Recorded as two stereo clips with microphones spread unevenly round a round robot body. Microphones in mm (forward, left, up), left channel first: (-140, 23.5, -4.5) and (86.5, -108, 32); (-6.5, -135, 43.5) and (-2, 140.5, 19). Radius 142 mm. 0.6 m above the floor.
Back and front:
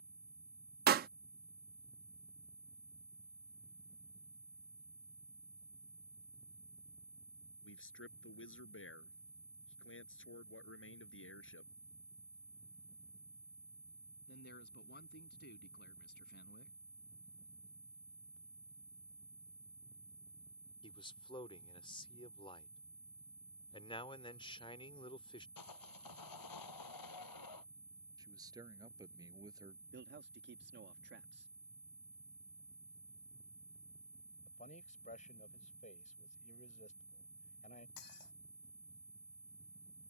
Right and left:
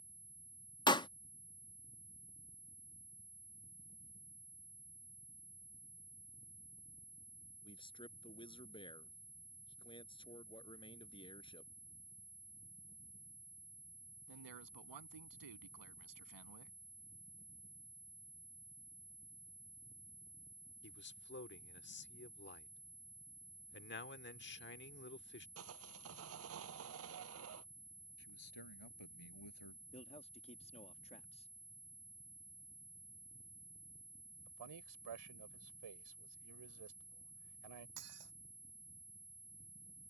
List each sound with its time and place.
0.9 s a pop: 25° right
7.6 s a man speaking: 165° right
14.3 s a man speaking: 90° left
20.8 s a man speaking: 145° right
25.6 s sawing: 135° left
28.2 s a man speaking: 105° right
29.9 s a man speaking: 35° right
34.5 s a man speaking: 85° left
38.0 s dishes clattering: 130° left